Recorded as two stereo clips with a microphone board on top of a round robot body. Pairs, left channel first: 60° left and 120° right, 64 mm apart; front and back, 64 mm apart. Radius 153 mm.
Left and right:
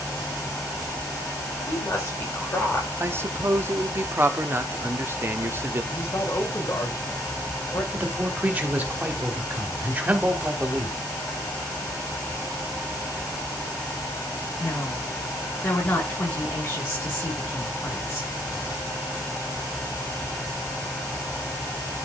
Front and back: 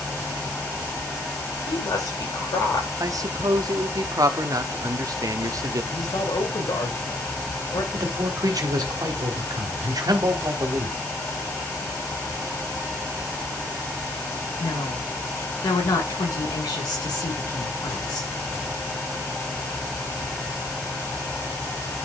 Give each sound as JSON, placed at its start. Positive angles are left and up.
{"t": 1.7, "sound": "a woman speaking", "azimuth_deg": 10, "distance_m": 8.5}
{"t": 3.0, "sound": "a man speaking", "azimuth_deg": -165, "distance_m": 1.4}
{"t": 5.9, "sound": "a man speaking", "azimuth_deg": 10, "distance_m": 3.0}
{"t": 7.9, "sound": "a man speaking", "azimuth_deg": 180, "distance_m": 3.0}
{"t": 14.6, "sound": "a woman speaking", "azimuth_deg": 10, "distance_m": 6.0}